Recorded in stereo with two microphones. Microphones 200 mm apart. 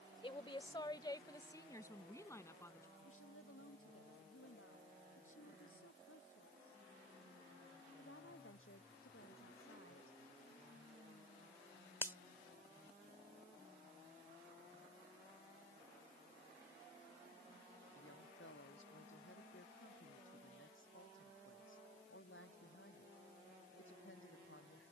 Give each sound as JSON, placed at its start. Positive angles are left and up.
{"t": 0.2, "sound": "a woman speaking", "side_deg": 25}
{"t": 3.0, "sound": "a woman speaking", "side_deg": 85}
{"t": 8.0, "sound": "a woman speaking", "side_deg": 75}
{"t": 12.0, "sound": "a finger snap", "side_deg": -10}
{"t": 17.9, "sound": "a woman speaking", "side_deg": 65}